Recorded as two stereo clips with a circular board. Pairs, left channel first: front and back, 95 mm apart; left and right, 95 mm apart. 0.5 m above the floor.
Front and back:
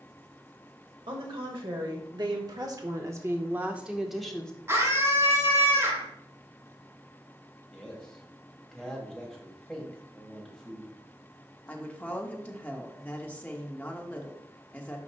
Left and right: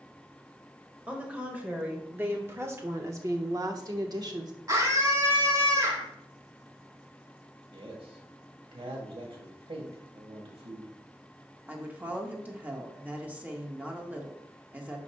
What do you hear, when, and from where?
1.1 s a woman speaking: 165° right, 1.8 m; by 4.5 s 75° right, 1.0 m
4.7 s a scream: 130° right, 2.0 m
7.7 s a man speaking: 80° right, 2 m
11.7 s a woman speaking: 45° right, 1.0 m